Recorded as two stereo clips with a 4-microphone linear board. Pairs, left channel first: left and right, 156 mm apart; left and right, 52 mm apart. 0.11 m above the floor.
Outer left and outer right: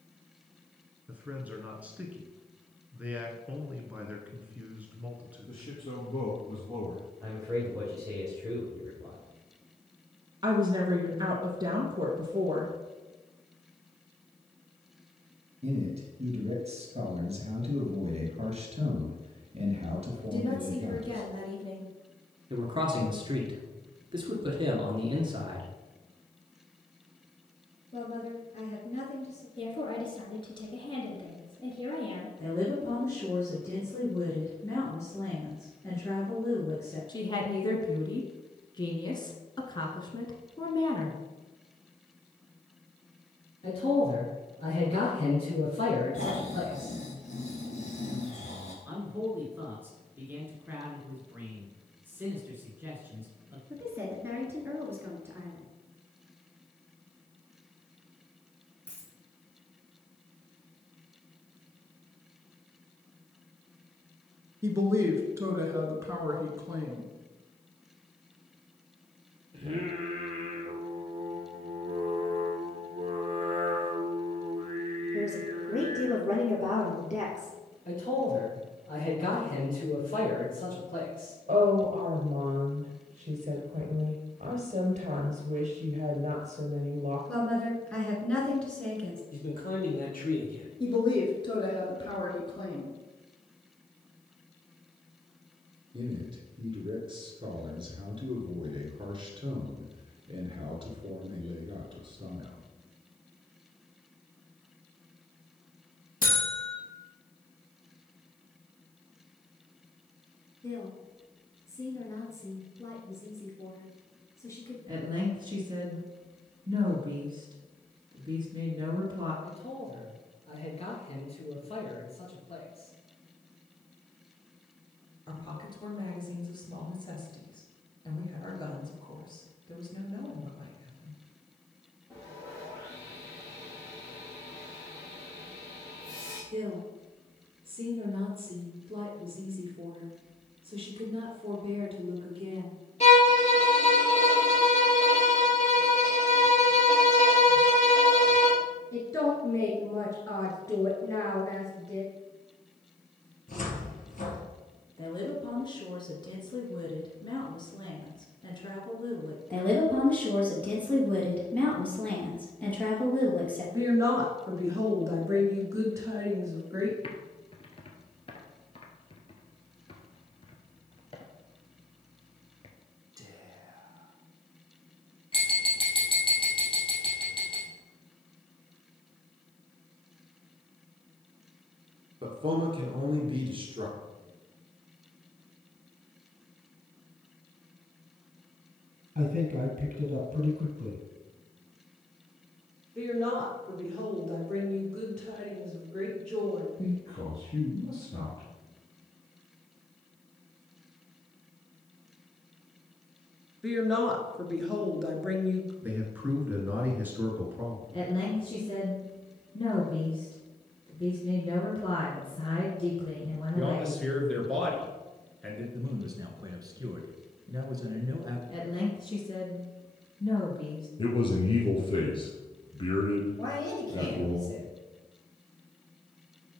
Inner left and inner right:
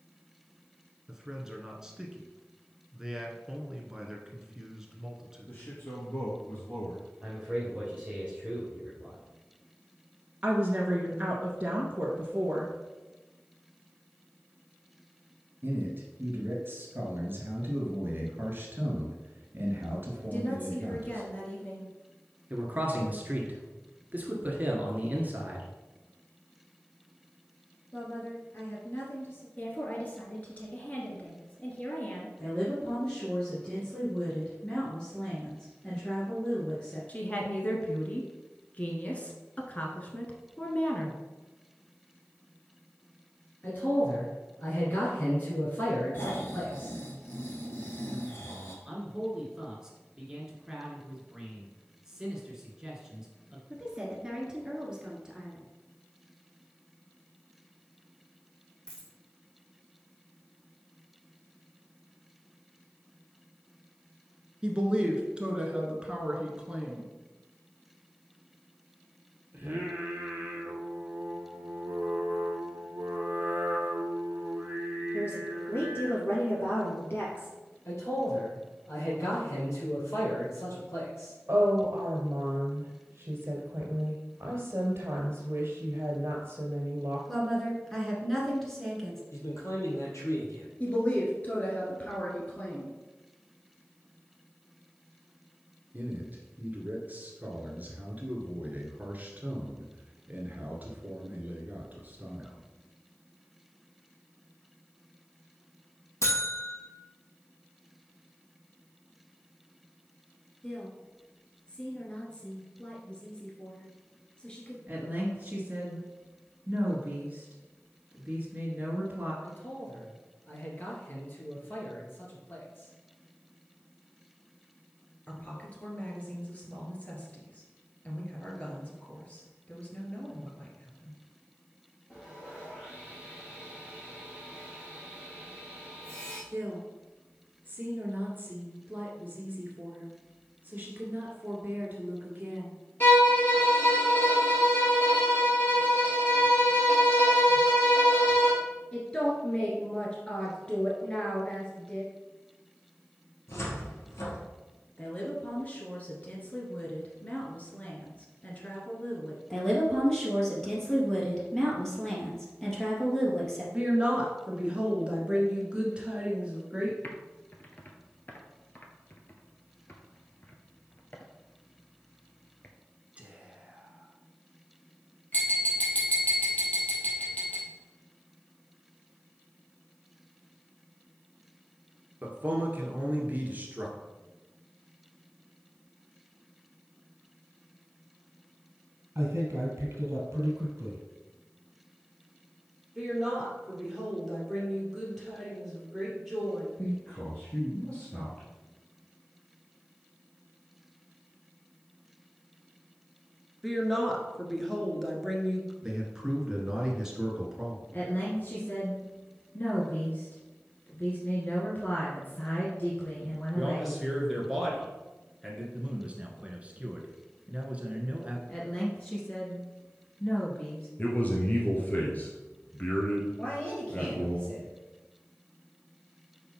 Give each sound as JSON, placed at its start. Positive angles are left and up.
{"t": 1.1, "sound": "a man speaking", "side_deg": -10, "distance_m": 1.0}
{"t": 5.5, "sound": "a man speaking", "side_deg": 35, "distance_m": 1.9}
{"t": 7.2, "sound": "a man speaking", "side_deg": -5, "distance_m": 2.5}
{"t": 10.4, "sound": "a woman speaking", "side_deg": -30, "distance_m": 1.4}
{"t": 15.6, "sound": "a man speaking", "side_deg": -45, "distance_m": 2.0}
{"t": 20.2, "sound": "a woman speaking", "side_deg": 35, "distance_m": 1.9}
{"t": 22.5, "sound": "a man speaking", "side_deg": -30, "distance_m": 1.6}
{"t": 27.9, "sound": "a woman speaking", "side_deg": 45, "distance_m": 2.0}
{"t": 29.6, "sound": "a woman speaking", "side_deg": 30, "distance_m": 2.0}
{"t": 32.4, "sound": "a woman speaking", "side_deg": 15, "distance_m": 2.5}
{"t": 37.1, "sound": "a woman speaking", "side_deg": 30, "distance_m": 1.2}
{"t": 43.6, "sound": "a man speaking", "side_deg": 40, "distance_m": 2.0}
{"t": 46.1, "sound": "snoring", "side_deg": 50, "distance_m": 1.5}
{"t": 48.9, "sound": "a man speaking", "side_deg": -10, "distance_m": 1.9}
{"t": 53.7, "sound": "a woman speaking", "side_deg": -10, "distance_m": 1.3}
{"t": 58.9, "sound": "a dropped coin", "side_deg": 10, "distance_m": 2.5}
{"t": 64.6, "sound": "a woman speaking", "side_deg": -15, "distance_m": 1.3}
{"t": 69.5, "sound": "singing", "side_deg": -35, "distance_m": 1.2}
{"t": 75.1, "sound": "a woman speaking", "side_deg": 50, "distance_m": 3.0}
{"t": 77.8, "sound": "a man speaking", "side_deg": 60, "distance_m": 3.0}
{"t": 81.5, "sound": "a woman speaking", "side_deg": -50, "distance_m": 2.0}
{"t": 87.3, "sound": "a woman speaking", "side_deg": 5, "distance_m": 1.8}
{"t": 89.3, "sound": "a man speaking", "side_deg": 65, "distance_m": 2.5}
{"t": 90.8, "sound": "a woman speaking", "side_deg": 30, "distance_m": 1.5}
{"t": 95.9, "sound": "a man speaking", "side_deg": -30, "distance_m": 1.8}
{"t": 106.2, "sound": "a buzzer", "side_deg": 65, "distance_m": 2.0}
{"t": 110.6, "sound": "a woman speaking", "side_deg": 20, "distance_m": 1.5}
{"t": 114.9, "sound": "a woman speaking", "side_deg": -30, "distance_m": 1.7}
{"t": 119.4, "sound": "a man speaking", "side_deg": 40, "distance_m": 2.0}
{"t": 125.3, "sound": "a woman speaking", "side_deg": 30, "distance_m": 2.0}
{"t": 132.1, "sound": "sawing", "side_deg": 20, "distance_m": 3.0}
{"t": 136.5, "sound": "a woman speaking", "side_deg": -35, "distance_m": 2.0}
{"t": 143.0, "sound": "a violin", "side_deg": 45, "distance_m": 2.5}
{"t": 148.9, "sound": "a woman speaking", "side_deg": 20, "distance_m": 1.5}
{"t": 153.5, "sound": "a cupboard door", "side_deg": 55, "distance_m": 2.0}
{"t": 155.0, "sound": "a woman speaking", "side_deg": 30, "distance_m": 1.8}
{"t": 159.5, "sound": "a woman speaking", "side_deg": 10, "distance_m": 2.0}
{"t": 163.7, "sound": "a woman speaking", "side_deg": -20, "distance_m": 1.7}
{"t": 167.0, "sound": "typing on a keyboard", "side_deg": 40, "distance_m": 0.9}
{"t": 173.2, "sound": "whispering", "side_deg": -25, "distance_m": 1.3}
{"t": 175.3, "sound": "tapping", "side_deg": 35, "distance_m": 2.5}
{"t": 182.2, "sound": "a man speaking", "side_deg": -35, "distance_m": 1.5}
{"t": 189.2, "sound": "a man speaking", "side_deg": -55, "distance_m": 2.0}
{"t": 192.9, "sound": "a woman speaking", "side_deg": 5, "distance_m": 3.0}
{"t": 196.8, "sound": "a man speaking", "side_deg": 25, "distance_m": 1.9}
{"t": 203.6, "sound": "a woman speaking", "side_deg": 0, "distance_m": 1.4}
{"t": 205.8, "sound": "a man speaking", "side_deg": -10, "distance_m": 1.4}
{"t": 207.9, "sound": "a woman speaking", "side_deg": 35, "distance_m": 1.9}
{"t": 213.6, "sound": "a man speaking", "side_deg": 5, "distance_m": 1.4}
{"t": 215.7, "sound": "a man speaking", "side_deg": -25, "distance_m": 1.2}
{"t": 218.5, "sound": "a woman speaking", "side_deg": 30, "distance_m": 1.6}
{"t": 221.0, "sound": "a man speaking", "side_deg": 35, "distance_m": 1.4}
{"t": 223.4, "sound": "a man speaking", "side_deg": 25, "distance_m": 3.5}